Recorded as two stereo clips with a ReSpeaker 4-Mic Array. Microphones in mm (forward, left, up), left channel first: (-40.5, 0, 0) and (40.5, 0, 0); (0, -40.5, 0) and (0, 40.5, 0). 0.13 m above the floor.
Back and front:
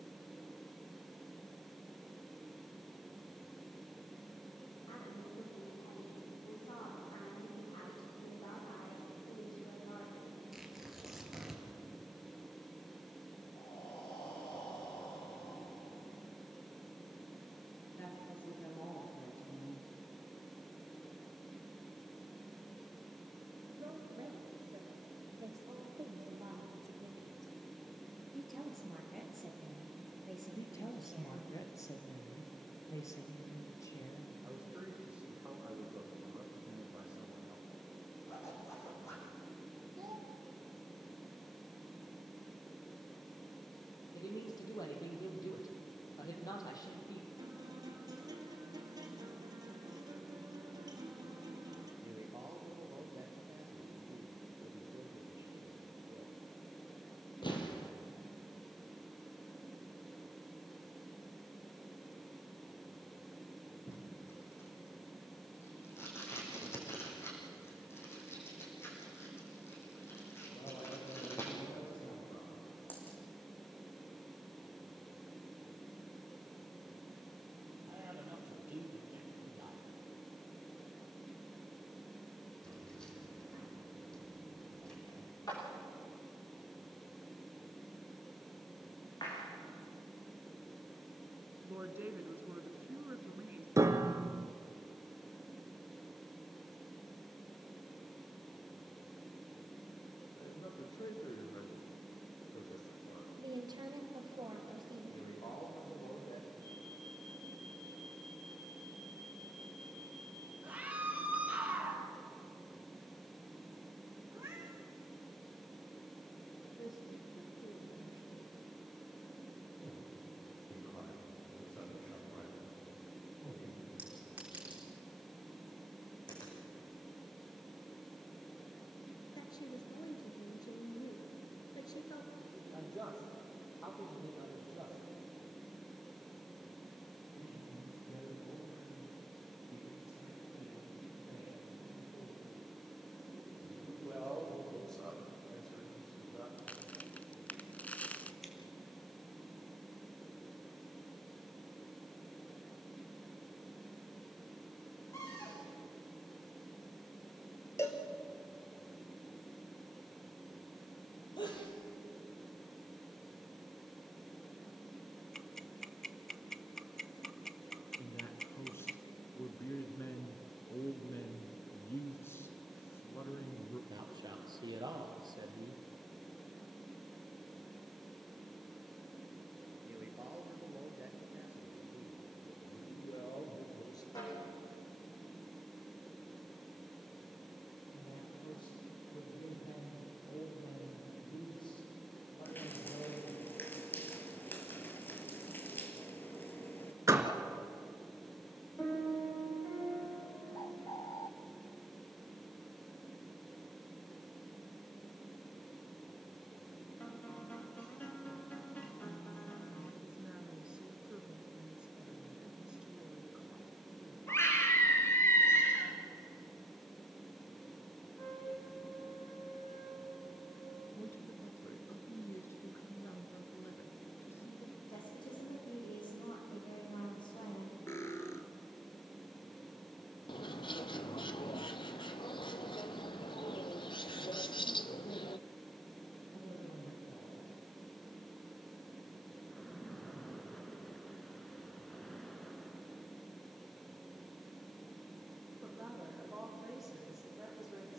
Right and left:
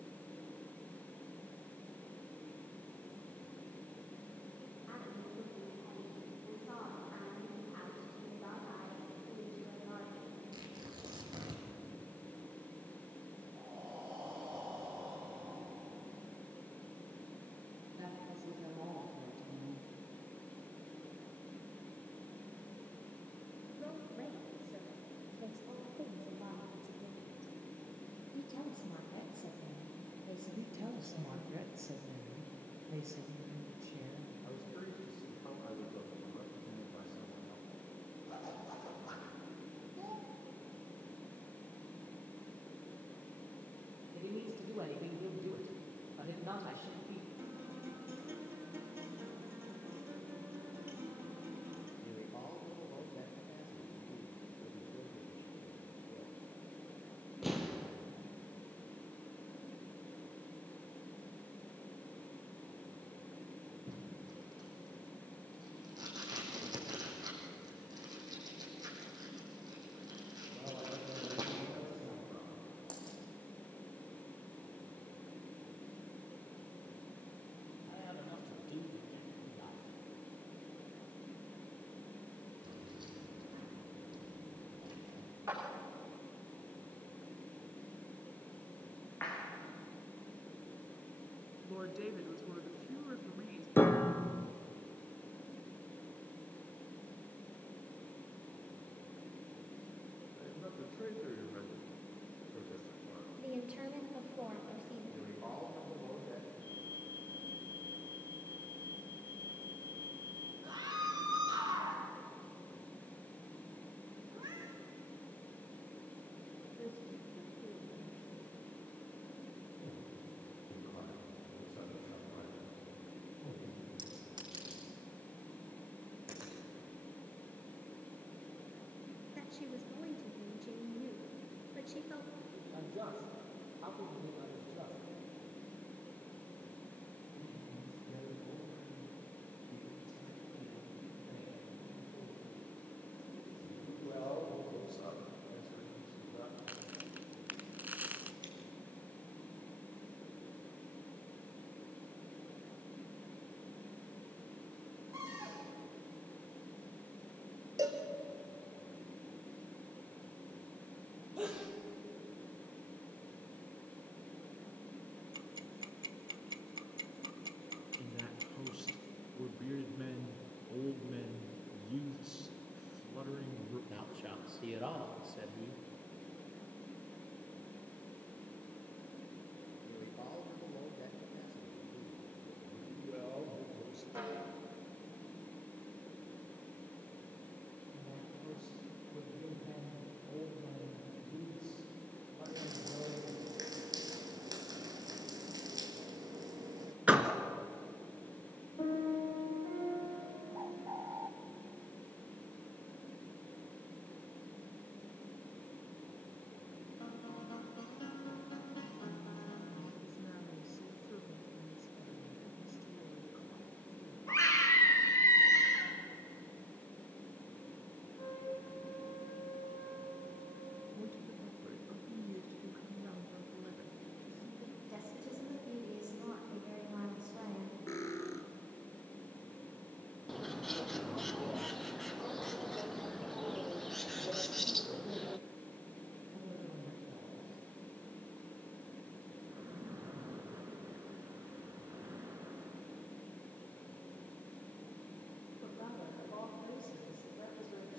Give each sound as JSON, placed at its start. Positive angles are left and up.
{"t": 4.9, "sound": "a woman speaking", "azimuth_deg": -160, "distance_m": 5.5}
{"t": 10.5, "sound": "tearing paper", "azimuth_deg": 85, "distance_m": 3.0}
{"t": 13.6, "sound": "breathing", "azimuth_deg": 150, "distance_m": 4.0}
{"t": 17.9, "sound": "a woman speaking", "azimuth_deg": 120, "distance_m": 2.5}
{"t": 23.7, "sound": "a woman speaking", "azimuth_deg": -5, "distance_m": 2.5}
{"t": 25.3, "sound": "a woman speaking", "azimuth_deg": 45, "distance_m": 3.5}
{"t": 28.3, "sound": "a woman speaking", "azimuth_deg": -90, "distance_m": 3.0}
{"t": 30.6, "sound": "a woman speaking", "azimuth_deg": 140, "distance_m": 2.0}
{"t": 34.4, "sound": "a man speaking", "azimuth_deg": -75, "distance_m": 4.0}
{"t": 38.3, "sound": "a zipper", "azimuth_deg": -125, "distance_m": 6.5}
{"t": 40.0, "sound": "a child speaking", "azimuth_deg": 35, "distance_m": 3.0}
{"t": 44.1, "sound": "a man speaking", "azimuth_deg": 145, "distance_m": 4.0}
{"t": 47.4, "sound": "a guitar", "azimuth_deg": 35, "distance_m": 2.5}
{"t": 52.0, "sound": "a man speaking", "azimuth_deg": -45, "distance_m": 3.0}
{"t": 57.4, "sound": "an explosion", "azimuth_deg": 175, "distance_m": 3.0}
{"t": 63.9, "sound": "tape being pulled", "azimuth_deg": 125, "distance_m": 5.0}
{"t": 70.5, "sound": "a man speaking", "azimuth_deg": 170, "distance_m": 8.0}
{"t": 72.9, "sound": "a dropped coin", "azimuth_deg": -110, "distance_m": 3.5}
{"t": 77.8, "sound": "a man speaking", "azimuth_deg": -65, "distance_m": 4.5}
{"t": 82.6, "sound": "keys jangling", "azimuth_deg": 100, "distance_m": 4.5}
{"t": 85.5, "sound": "a clap", "azimuth_deg": 145, "distance_m": 8.0}
{"t": 89.2, "sound": "a clap", "azimuth_deg": -155, "distance_m": 8.5}
{"t": 91.6, "sound": "a woman speaking", "azimuth_deg": 10, "distance_m": 1.3}
{"t": 93.8, "sound": "a piano", "azimuth_deg": -35, "distance_m": 1.0}
{"t": 100.4, "sound": "a man speaking", "azimuth_deg": -165, "distance_m": 2.5}
{"t": 103.4, "sound": "a woman speaking", "azimuth_deg": 15, "distance_m": 3.0}
{"t": 105.1, "sound": "a man speaking", "azimuth_deg": -175, "distance_m": 7.0}
{"t": 106.6, "sound": "an alarm", "azimuth_deg": 150, "distance_m": 5.5}
{"t": 110.6, "sound": "a scream", "azimuth_deg": 70, "distance_m": 3.5}
{"t": 114.3, "sound": "a cat meowing", "azimuth_deg": 55, "distance_m": 5.0}
{"t": 116.8, "sound": "a woman speaking", "azimuth_deg": -155, "distance_m": 2.5}
{"t": 119.8, "sound": "a man speaking", "azimuth_deg": -110, "distance_m": 10.0}
{"t": 124.0, "sound": "a clink", "azimuth_deg": 70, "distance_m": 6.0}
{"t": 126.3, "sound": "a finger snap", "azimuth_deg": 150, "distance_m": 6.5}
{"t": 129.3, "sound": "a woman speaking", "azimuth_deg": 180, "distance_m": 1.8}
{"t": 132.4, "sound": "a man speaking", "azimuth_deg": 100, "distance_m": 5.5}
{"t": 137.3, "sound": "a man speaking", "azimuth_deg": -125, "distance_m": 5.5}
{"t": 143.6, "sound": "a man speaking", "azimuth_deg": -95, "distance_m": 6.5}
{"t": 146.6, "sound": "a crack", "azimuth_deg": 130, "distance_m": 0.8}
{"t": 148.4, "sound": "scissors", "azimuth_deg": 90, "distance_m": 3.0}
{"t": 155.1, "sound": "a cupboard door", "azimuth_deg": 135, "distance_m": 6.0}
{"t": 157.8, "sound": "a cowbell", "azimuth_deg": 130, "distance_m": 2.0}
{"t": 161.4, "sound": "a sneeze", "azimuth_deg": 165, "distance_m": 4.0}
{"t": 165.3, "sound": "ticking", "azimuth_deg": 95, "distance_m": 0.6}
{"t": 168.0, "sound": "a man speaking", "azimuth_deg": 165, "distance_m": 1.6}
{"t": 173.9, "sound": "a man speaking", "azimuth_deg": 10, "distance_m": 2.5}
{"t": 179.8, "sound": "a man speaking", "azimuth_deg": -65, "distance_m": 2.0}
{"t": 182.6, "sound": "a man speaking", "azimuth_deg": 175, "distance_m": 3.0}
{"t": 184.2, "sound": "a snare drum", "azimuth_deg": 150, "distance_m": 7.0}
{"t": 187.9, "sound": "a man speaking", "azimuth_deg": -170, "distance_m": 7.5}
{"t": 192.4, "sound": "dripping", "azimuth_deg": 120, "distance_m": 1.4}
{"t": 197.1, "sound": "a door slam", "azimuth_deg": 25, "distance_m": 1.6}
{"t": 198.8, "sound": "a piano", "azimuth_deg": -110, "distance_m": 9.5}
{"t": 200.6, "sound": "a bird", "azimuth_deg": 145, "distance_m": 0.5}
{"t": 207.0, "sound": "a guitar", "azimuth_deg": -110, "distance_m": 2.0}
{"t": 210.0, "sound": "a woman speaking", "azimuth_deg": -70, "distance_m": 2.0}
{"t": 214.3, "sound": "a scream", "azimuth_deg": -130, "distance_m": 2.5}
{"t": 218.2, "sound": "a trumpet", "azimuth_deg": -115, "distance_m": 8.5}
{"t": 220.9, "sound": "a woman speaking", "azimuth_deg": 135, "distance_m": 1.6}
{"t": 224.8, "sound": "a woman speaking", "azimuth_deg": 165, "distance_m": 7.5}
{"t": 227.9, "sound": "cutlery clinking", "azimuth_deg": -130, "distance_m": 1.2}
{"t": 230.3, "sound": "a bird", "azimuth_deg": -175, "distance_m": 0.7}
{"t": 236.3, "sound": "a man speaking", "azimuth_deg": 130, "distance_m": 7.0}
{"t": 239.5, "sound": "a splash", "azimuth_deg": 100, "distance_m": 1.4}
{"t": 245.6, "sound": "a woman speaking", "azimuth_deg": -85, "distance_m": 7.0}